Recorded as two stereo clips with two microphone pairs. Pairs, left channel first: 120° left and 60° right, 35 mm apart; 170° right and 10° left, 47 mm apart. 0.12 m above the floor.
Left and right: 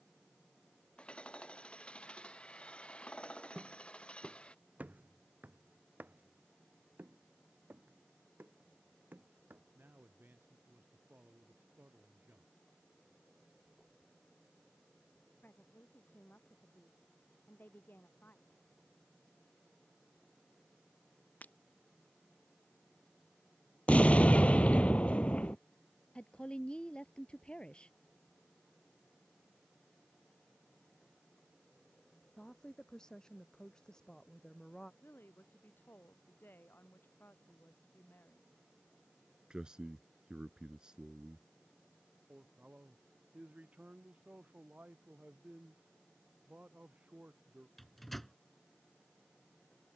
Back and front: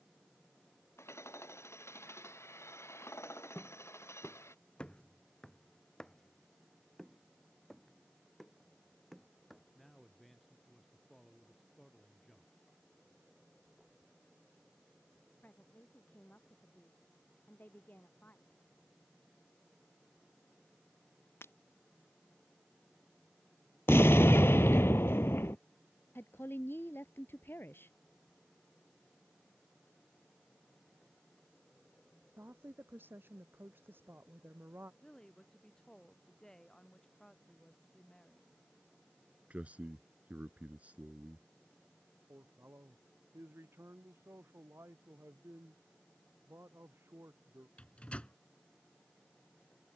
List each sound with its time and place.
1.0 s hammering: 175° left
3.5 s footsteps: 120° right; by 9.6 s 80° right
9.7 s a man speaking: 85° right
15.4 s a woman speaking: 140° left
21.4 s breaking glass: 160° left
23.9 s an explosion: 170° left
26.1 s a woman speaking: 175° left
32.4 s a woman speaking: 45° left
35.0 s a woman speaking: 110° left
39.5 s a man speaking: 20° right
42.3 s a man speaking: 15° right
47.8 s a microwave: 160° right